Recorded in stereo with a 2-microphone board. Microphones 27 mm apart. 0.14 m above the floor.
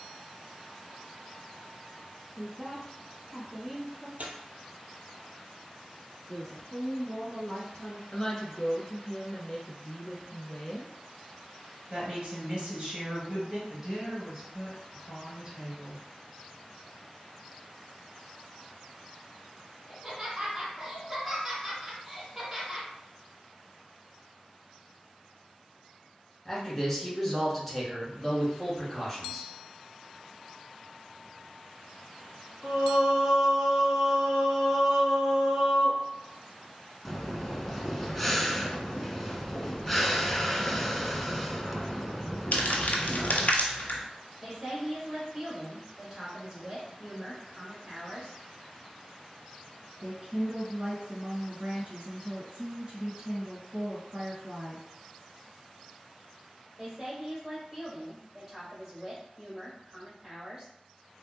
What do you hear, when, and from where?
2.4 s a woman speaking: 10° right (ahead or behind), 1.1 m
4.2 s tearing paper: 70° right (ahead or behind), 0.8 m
6.3 s a woman speaking: 5° left (ahead or behind), 1.8 m
8.1 s a woman speaking: 30° left (ahead or behind), 1.5 m
11.9 s a woman speaking: 40° right (ahead or behind), 1.8 m
13.7 s a woman speaking: 20° right (ahead or behind), 1.8 m
19.9 s laughter: 10° right (ahead or behind), 1.0 m
26.4 s a man speaking: 10° left (ahead or behind), 1.4 m
32.6 s singing: 15° right (ahead or behind), 0.9 m
37.0 s breathing: centre (ahead or behind), 0.5 m
42.5 s crumpling: 75° left (ahead or behind), 0.8 m
44.4 s a woman speaking: 15° right (ahead or behind), 1.5 m
50.0 s a woman speaking: 45° right (ahead or behind), 1.4 m
56.8 s a woman speaking: 15° right (ahead or behind), 1.9 m